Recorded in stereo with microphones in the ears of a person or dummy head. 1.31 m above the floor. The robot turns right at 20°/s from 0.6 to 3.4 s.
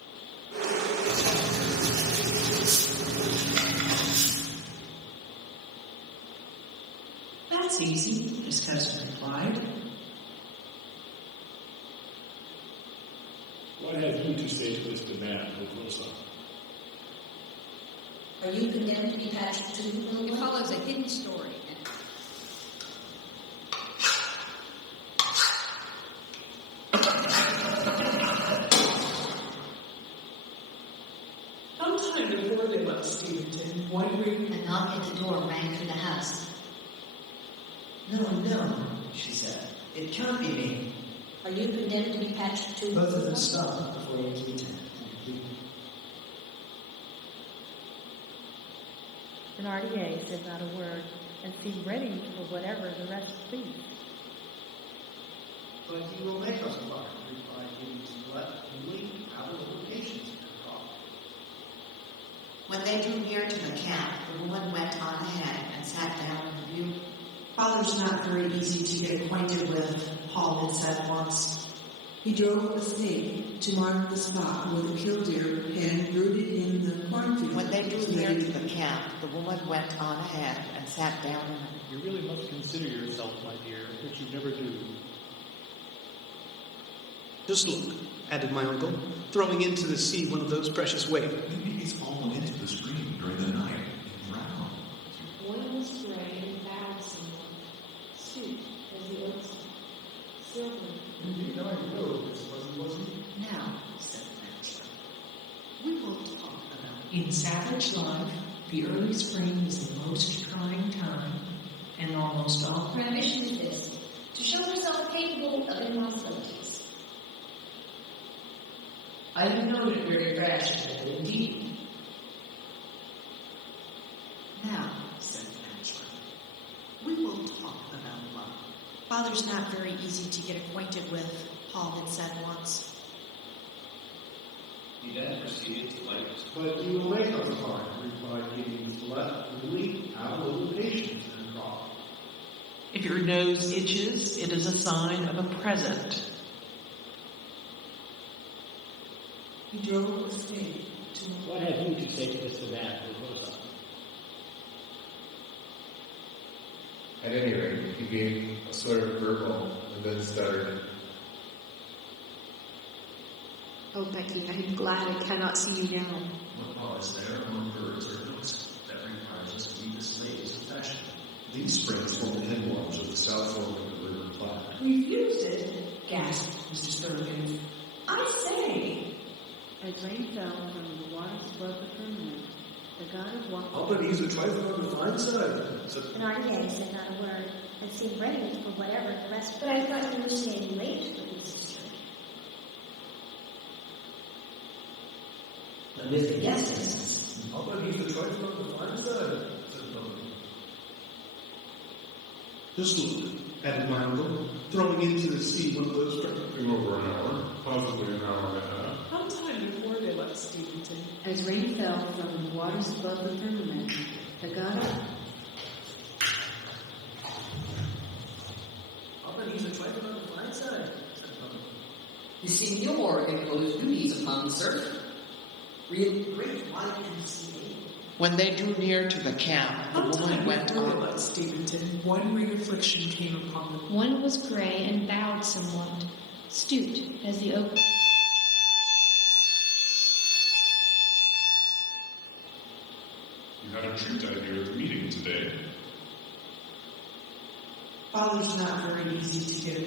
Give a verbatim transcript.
That's easy, Miss Custer replied. What have you to say to this demand, Hokosa? Are you condemned to be patched too, little one? It follows a hidden story. Sometime before they left Steventon, wondering... A knock at the door rang through the house. No, no, she said. It can't be me. Are you condemned to be patched too? Both of them stopped before you came to. Thénardier said not a word and seemed ready for whatever the rest pleased. But he will make us bark, replied Gideon's blood, and leave out of the locations of the call. When they drew near to the camp, the woman went on ahead and sat down in view. Father's not very easy to get acquainted with, Paul had said once. He drove a stake to mark the spot where the killdeer had rooted in the cornfield. When they drew near to the camp, the woman went on ahead and sat down in it. You really must consider yourself, my dear, which you never do. Just look, added my uncle, throwing into the sea one of those precious waves. Maybe he's fallen into the stream during the night and drowned. One was gray and balancing, sweet as the ocean, silver. Indeed, I know this wasn't, wasn't he? Now, said Master, we will talk about in savage life, the early spring is the most trying time, and almost all her ambition is this, to show herself capable of impossibilities. I have known it very fashionable indeed. Now, said Master, we will talk about love. Father's not very easy to get acquainted with, Paul had said once. He then proceeded to light. But you will make us hard, replied Gideon's left, and leap out of the patience and call. If your nose itches, it is a sign of a present. He drove a stake to... What have you to say to this demand, Hokosa? At any rate, he gave a sort of gurgle and then stuttered. Oh, Becky, I am glad I cannot see you now. What law is there among birds or books that requires us to be displays of fashion? These springs form the headwaters of the south fork of the River Platte. Refuse it, gasped Mister Spurgeon. I say... As rain fell from the waters above the firmament, the god of water... Oh, but he's a trifle on the fine side. Thénardier said not a word, and seemed ready for whatever the rest... But I thought you were staying late with his sister. But with the guests... Oh, but he's a trifle on the fine side, said Tony. Just look, added my uncle, throwing into the sea one of those... In over an hour, possibly an hour and a half. Sometime before they left Steventon. As rain fell from the waters above the firmament, the god of... Oh, but he's a trifle on the fine side. The Signor imposed duties upon the servant. Really great wine and sea. When they drew near to the camp, the woman went on. At Steventon, one great affliction came upon them. One was gray and bowed somewhat, stooped as the oak. You had a treat idea at the meeting today. Father's not very easy to get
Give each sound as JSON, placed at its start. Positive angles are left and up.
{"t": 1.1, "sound": "writing", "azimuth_deg": -115, "distance_m": 0.8}
{"t": 7.5, "sound": "a woman speaking", "side_deg": -80, "distance_m": 1.2}
{"t": 13.8, "sound": "a man speaking", "side_deg": -65, "distance_m": 1.0}
{"t": 18.4, "sound": "a woman speaking", "side_deg": 65, "distance_m": 1.4}
{"t": 20.3, "sound": "a woman speaking", "side_deg": 75, "distance_m": 0.7}
{"t": 21.9, "sound": "writing", "side_deg": 65, "distance_m": 1.1}
{"t": 26.9, "sound": "boiling", "side_deg": -40, "distance_m": 1.2}
{"t": 28.7, "sound": "breaking glass", "side_deg": 65, "distance_m": 1.0}
{"t": 31.8, "sound": "a woman speaking", "side_deg": -25, "distance_m": 1.8}
{"t": 34.5, "sound": "a woman speaking", "side_deg": 5, "distance_m": 1.8}
{"t": 38.1, "sound": "a man speaking", "side_deg": 35, "distance_m": 2.0}
{"t": 41.4, "sound": "a woman speaking", "side_deg": -25, "distance_m": 1.2}
{"t": 42.9, "sound": "a man speaking", "side_deg": 85, "distance_m": 1.3}
{"t": 49.6, "sound": "a woman speaking", "side_deg": -5, "distance_m": 0.5}
{"t": 55.9, "sound": "a man speaking", "side_deg": -75, "distance_m": 1.5}
{"t": 62.7, "sound": "a woman speaking", "side_deg": 75, "distance_m": 1.7}
{"t": 67.6, "sound": "a woman speaking", "side_deg": -70, "distance_m": 2.5}
{"t": 72.2, "sound": "a woman speaking", "side_deg": 50, "distance_m": 1.0}
{"t": 77.5, "sound": "a woman speaking", "side_deg": 40, "distance_m": 0.5}
{"t": 81.9, "sound": "a man speaking", "side_deg": 15, "distance_m": 0.7}
{"t": 87.5, "sound": "a man speaking", "side_deg": 5, "distance_m": 0.5}
{"t": 91.5, "sound": "a man speaking", "side_deg": 80, "distance_m": 1.6}
{"t": 95.4, "sound": "a woman speaking", "side_deg": -30, "distance_m": 0.7}
{"t": 101.2, "sound": "a man speaking", "side_deg": 10, "distance_m": 2.5}
{"t": 103.3, "sound": "a woman speaking", "side_deg": -40, "distance_m": 0.8}
{"t": 107.1, "sound": "a woman speaking", "side_deg": 50, "distance_m": 1.2}
{"t": 112.9, "sound": "a woman speaking", "side_deg": -50, "distance_m": 2.5}
{"t": 119.3, "sound": "a woman speaking", "side_deg": -75, "distance_m": 1.3}
{"t": 124.6, "sound": "a woman speaking", "side_deg": 15, "distance_m": 1.0}
{"t": 129.1, "sound": "a woman speaking", "side_deg": 65, "distance_m": 0.8}
{"t": 135.0, "sound": "a man speaking", "side_deg": 40, "distance_m": 2.5}
{"t": 136.5, "sound": "a man speaking", "side_deg": -10, "distance_m": 1.4}
{"t": 142.9, "sound": "a woman speaking", "side_deg": 0, "distance_m": 0.8}
{"t": 149.7, "sound": "a woman speaking", "side_deg": -55, "distance_m": 1.6}
{"t": 151.4, "sound": "a man speaking", "side_deg": -5, "distance_m": 0.7}
{"t": 157.2, "sound": "a man speaking", "side_deg": 45, "distance_m": 1.3}
{"t": 163.9, "sound": "a woman speaking", "side_deg": -10, "distance_m": 0.5}
{"t": 166.5, "sound": "a man speaking", "side_deg": -80, "distance_m": 2.5}
{"t": 171.5, "sound": "a man speaking", "side_deg": -60, "distance_m": 1.7}
{"t": 174.8, "sound": "a woman speaking", "side_deg": -25, "distance_m": 2.0}
{"t": 179.8, "sound": "a woman speaking", "side_deg": -10, "distance_m": 0.6}
{"t": 183.7, "sound": "a man speaking", "side_deg": -45, "distance_m": 1.2}
{"t": 186.1, "sound": "a woman speaking", "side_deg": -65, "distance_m": 0.7}
{"t": 189.6, "sound": "a woman speaking", "side_deg": -5, "distance_m": 1.6}
{"t": 195.9, "sound": "a man speaking", "side_deg": -50, "distance_m": 1.9}
{"t": 197.5, "sound": "a man speaking", "side_deg": -35, "distance_m": 1.2}
{"t": 202.8, "sound": "a man speaking", "side_deg": 40, "distance_m": 1.0}
{"t": 206.4, "sound": "a man speaking", "side_deg": -45, "distance_m": 1.7}
{"t": 209.1, "sound": "a woman speaking", "side_deg": 85, "distance_m": 0.7}
{"t": 211.2, "sound": "a woman speaking", "side_deg": 15, "distance_m": 0.8}
{"t": 213.9, "sound": "a drawer", "side_deg": -55, "distance_m": 2.5}
{"t": 219.2, "sound": "a man speaking", "side_deg": -75, "distance_m": 1.3}
{"t": 222.4, "sound": "a man speaking", "side_deg": 20, "distance_m": 1.1}
{"t": 226.2, "sound": "a man speaking", "side_deg": -15, "distance_m": 1.6}
{"t": 228.2, "sound": "a woman speaking", "side_deg": 30, "distance_m": 0.6}
{"t": 229.9, "sound": "a woman speaking", "side_deg": 75, "distance_m": 1.0}
{"t": 233.9, "sound": "a woman speaking", "side_deg": 35, "distance_m": 0.6}
{"t": 237.8, "sound": "a violin", "side_deg": 20, "distance_m": 0.6}
{"t": 243.6, "sound": "a man speaking", "side_deg": 50, "distance_m": 1.5}
{"t": 248.1, "sound": "a woman speaking", "side_deg": -45, "distance_m": 2.5}